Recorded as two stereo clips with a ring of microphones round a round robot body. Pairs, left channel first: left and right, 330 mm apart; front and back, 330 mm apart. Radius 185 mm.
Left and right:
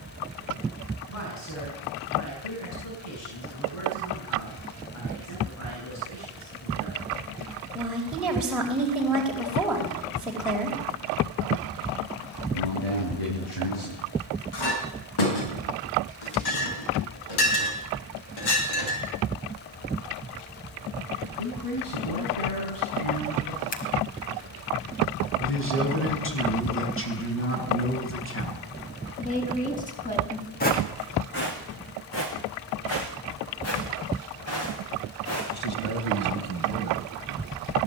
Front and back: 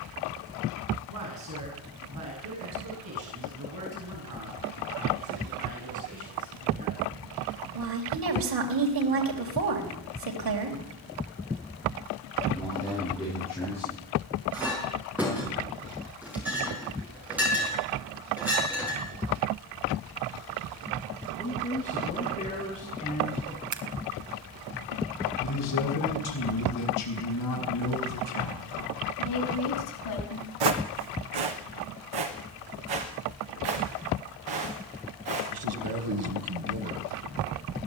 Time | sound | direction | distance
1.1 | a man speaking | 135° left | 7.5 m
7.8 | a woman speaking | straight behind | 4 m
12.5 | a man speaking | 85° left | 9 m
14.5 | a clink | 95° left | 6 m
21.4 | a man speaking | 75° left | 4.5 m
23.7 | scissors | 155° left | 2 m
25.4 | a man speaking | 40° left | 8 m
29.2 | a woman speaking | 25° left | 8 m
30.6 | footsteps | 160° left | 2.5 m
35.5 | a man speaking | 155° left | 4 m